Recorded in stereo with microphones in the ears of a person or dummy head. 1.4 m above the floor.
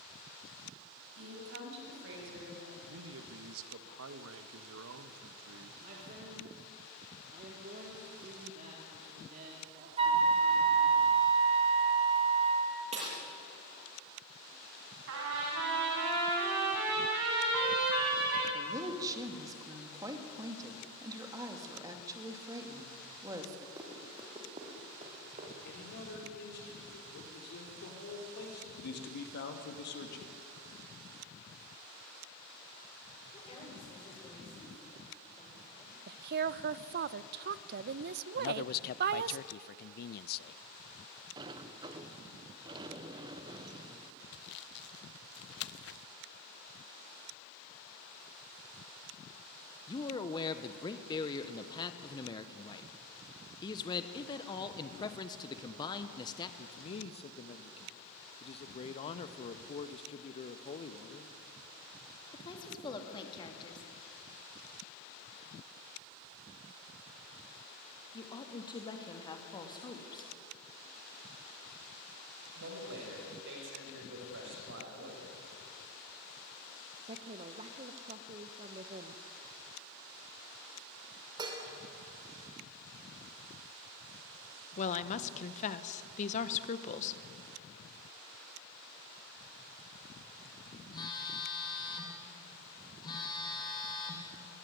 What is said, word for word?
You will come to the freezer. Many of these of high rank in your own country. My friends, I am going to bring you back from the dead. The little chin has grown quite pointed, and her eyes were actually frightened. Was it is to be found for the searching. Hear her father talked of in this way. Another was kept by, by Turkey for convenience sake. You are aware of the Great Barrier in the path of an American writer. He is read, if at all, in preference to the combined Nestac. To me, said the mendicant, it is a great honor for a poor distributor of holy water. The place was full of quaint characters. You oughtn't to let him have false hopes. There came a rattle of crockery from within. Well, I must confess, these are scruples.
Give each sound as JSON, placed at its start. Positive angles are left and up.
{"t": 1.2, "sound": "a woman speaking", "side_deg": -70, "distance_m": 7.5}
{"t": 2.9, "sound": "a man speaking", "side_deg": -75, "distance_m": 1.6}
{"t": 5.8, "sound": "a man speaking", "side_deg": -45, "distance_m": 3.0}
{"t": 10.0, "sound": "a flute", "side_deg": -30, "distance_m": 1.6}
{"t": 12.9, "sound": "breaking glass", "side_deg": -35, "distance_m": 7.0}
{"t": 15.1, "sound": "a trumpet", "side_deg": -70, "distance_m": 6.0}
{"t": 18.5, "sound": "a woman speaking", "side_deg": -20, "distance_m": 2.5}
{"t": 23.8, "sound": "running footsteps", "side_deg": -20, "distance_m": 4.5}
{"t": 25.6, "sound": "a man speaking", "side_deg": 60, "distance_m": 4.5}
{"t": 28.8, "sound": "a man speaking", "side_deg": 60, "distance_m": 2.5}
{"t": 33.3, "sound": "a woman speaking", "side_deg": 30, "distance_m": 7.0}
{"t": 36.1, "sound": "a woman speaking", "side_deg": -55, "distance_m": 0.7}
{"t": 38.4, "sound": "a man speaking", "side_deg": 55, "distance_m": 0.6}
{"t": 41.4, "sound": "a sliding door", "side_deg": -25, "distance_m": 0.9}
{"t": 44.3, "sound": "sawing", "side_deg": 55, "distance_m": 0.6}
{"t": 49.9, "sound": "a man speaking", "side_deg": 20, "distance_m": 1.1}
{"t": 56.6, "sound": "a man speaking", "side_deg": 35, "distance_m": 1.3}
{"t": 62.3, "sound": "a woman speaking", "side_deg": 25, "distance_m": 2.5}
{"t": 68.1, "sound": "a woman speaking", "side_deg": 25, "distance_m": 2.5}
{"t": 72.5, "sound": "a man speaking", "side_deg": -65, "distance_m": 6.0}
{"t": 77.1, "sound": "a woman speaking", "side_deg": -35, "distance_m": 1.2}
{"t": 81.4, "sound": "dishes clattering", "side_deg": -25, "distance_m": 3.5}
{"t": 84.8, "sound": "a woman speaking", "side_deg": 35, "distance_m": 1.3}
{"t": 90.9, "sound": "a phone buzzing", "side_deg": 25, "distance_m": 3.0}